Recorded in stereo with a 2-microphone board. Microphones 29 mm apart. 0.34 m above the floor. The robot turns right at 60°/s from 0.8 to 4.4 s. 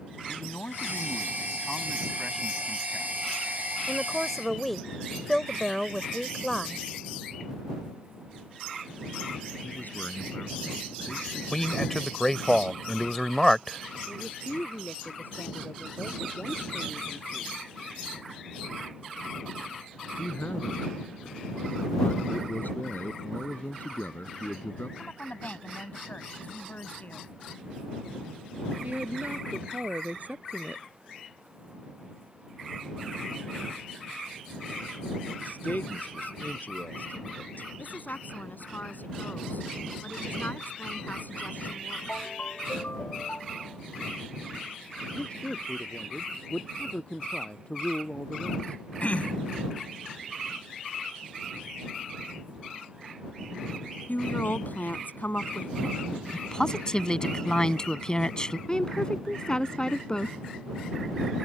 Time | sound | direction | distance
0.3 | a man speaking | 85° left | ?
3.9 | a woman speaking | 20° right | ?
9.6 | a man speaking | 70° left (ahead or behind) | ?
11.5 | a man speaking | 10° left (ahead or behind) | ?
14.1 | a woman speaking | 85° left | ?
20.2 | a man speaking | 70° left (ahead or behind) | ?
25.0 | a woman speaking | 55° left (ahead or behind) | ?
28.8 | a woman speaking | 55° right (ahead or behind) | ?
35.4 | a man speaking | 65° left (ahead or behind) | ?
37.8 | a woman speaking | 70° left (ahead or behind) | ?
42.1 | a ringtone | 55° left (ahead or behind) | ?
45.1 | a man speaking | 35° left (ahead or behind) | ?
49.0 | throat clearing | 45° left (ahead or behind) | ?
54.1 | a woman speaking | 70° left (ahead or behind) | ?
56.3 | a woman speaking | 25° left (ahead or behind) | ?
58.7 | a woman speaking | 25° left (ahead or behind) | ?